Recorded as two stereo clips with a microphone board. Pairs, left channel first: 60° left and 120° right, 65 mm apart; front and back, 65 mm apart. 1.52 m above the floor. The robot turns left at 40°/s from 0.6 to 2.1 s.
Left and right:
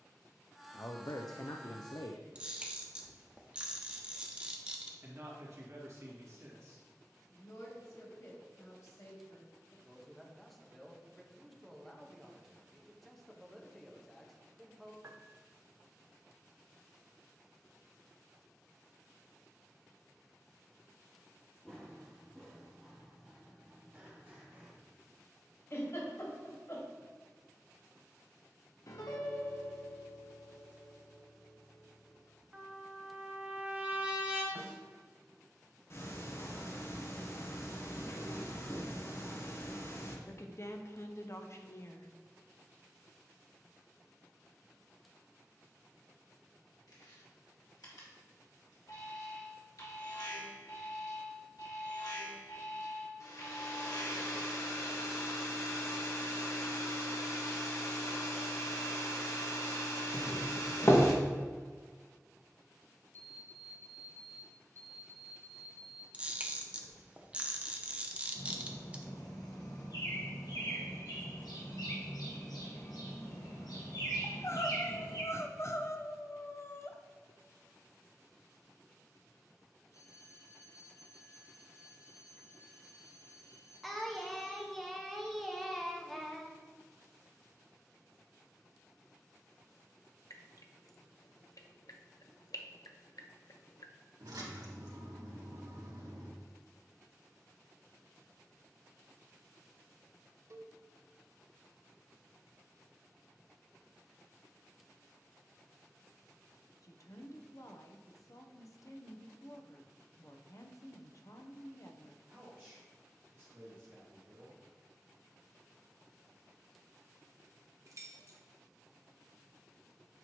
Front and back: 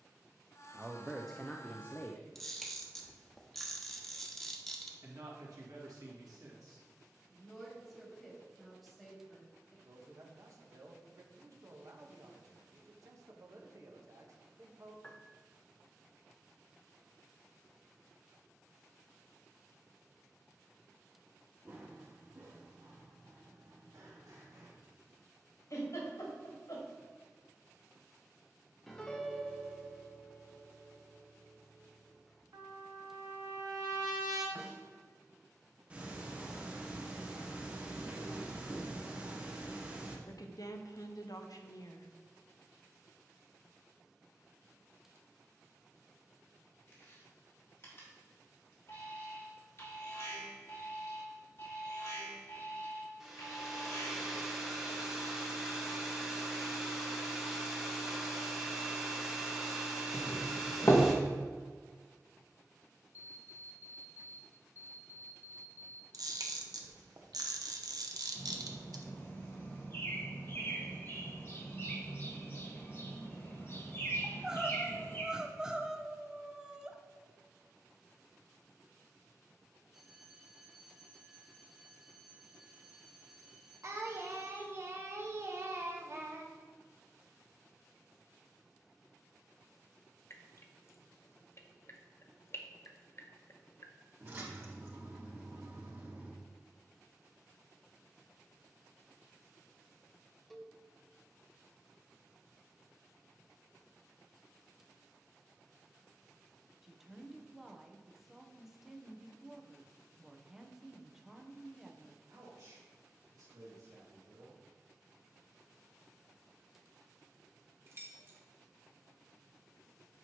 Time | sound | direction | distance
0.7 | a man speaking | 110° left | 0.5 m
2.4 | a camera shutter | 80° right | 1.0 m
5.0 | a man speaking | 160° right | 2 m
7.3 | a woman speaking | 90° left | 2.5 m
9.8 | a man speaking | 150° left | 1.2 m
15.0 | a piano | 80° right | 0.6 m
21.6 | running footsteps | 130° left | 2.0 m
25.7 | a giggle | 30° left | 3 m
28.9 | a piano | 80° left | 1.1 m
32.5 | a trumpet | 170° left | 1.2 m
34.5 | a snare drum | 110° right | 1.9 m
35.9 | ticking | 110° left | 1.1 m
40.3 | a woman speaking | 20° left | 0.8 m
46.9 | chewing | 50° left | 2 m
48.9 | an alarm | 45° left | 2.5 m
53.2 | a hair dryer | 95° left | 1.5 m
60.1 | a doorbell | 35° left | 1.0 m
63.1 | an alarm clock | 15° left | 1.0 m
66.1 | a camera shutter | 170° left | 0.8 m
68.3 | a bird | 50° left | 1.6 m
74.2 | crying | 100° left | 0.6 m
79.9 | a bell | 95° left | 1.0 m
83.8 | singing | 150° left | 1.0 m
90.3 | dripping | 40° left | 0.7 m
94.2 | a splash | 125° right | 1.8 m
100.5 | a cowbell | 90° right | 0.6 m
106.8 | a woman speaking | 95° left | 0.9 m
112.3 | a man speaking | 170° right | 2.5 m
117.9 | keys jangling | 140° right | 1.1 m